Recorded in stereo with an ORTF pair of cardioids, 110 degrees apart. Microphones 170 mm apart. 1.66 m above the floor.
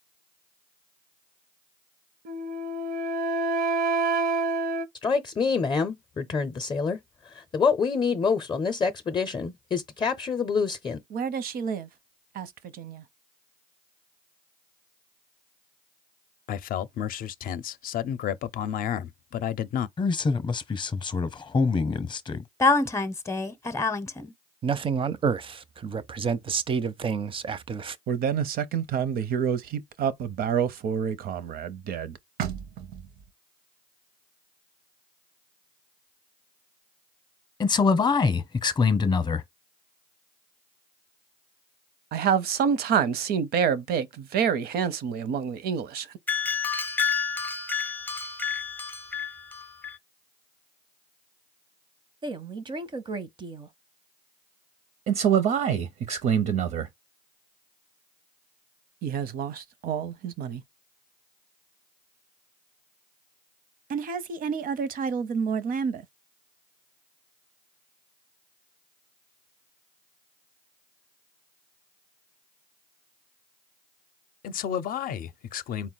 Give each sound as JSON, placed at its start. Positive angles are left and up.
{"t": 2.2, "sound": "a flute", "azimuth_deg": -60, "distance_m": 0.6}
{"t": 5.0, "sound": "a woman speaking", "azimuth_deg": 25, "distance_m": 0.6}
{"t": 11.1, "sound": "a woman speaking", "azimuth_deg": -65, "distance_m": 0.7}
{"t": 16.5, "sound": "a man speaking", "azimuth_deg": 60, "distance_m": 0.5}
{"t": 20.0, "sound": "a man speaking", "azimuth_deg": 25, "distance_m": 0.7}
{"t": 22.6, "sound": "a woman speaking", "azimuth_deg": 15, "distance_m": 0.6}
{"t": 24.6, "sound": "a man speaking", "azimuth_deg": -30, "distance_m": 0.5}
{"t": 28.1, "sound": "a man speaking", "azimuth_deg": -65, "distance_m": 0.6}
{"t": 32.4, "sound": "knocking", "azimuth_deg": -70, "distance_m": 0.6}
{"t": 37.6, "sound": "a man speaking", "azimuth_deg": 25, "distance_m": 0.8}
{"t": 42.1, "sound": "a man speaking", "azimuth_deg": -65, "distance_m": 0.7}
{"t": 46.3, "sound": "a doorbell", "azimuth_deg": 10, "distance_m": 0.5}
{"t": 52.2, "sound": "a woman speaking", "azimuth_deg": -30, "distance_m": 0.5}
{"t": 55.1, "sound": "a man speaking", "azimuth_deg": -60, "distance_m": 0.6}
{"t": 59.0, "sound": "a man speaking", "azimuth_deg": -60, "distance_m": 0.7}
{"t": 63.9, "sound": "a woman speaking", "azimuth_deg": -55, "distance_m": 0.6}
{"t": 74.4, "sound": "a man speaking", "azimuth_deg": 55, "distance_m": 0.5}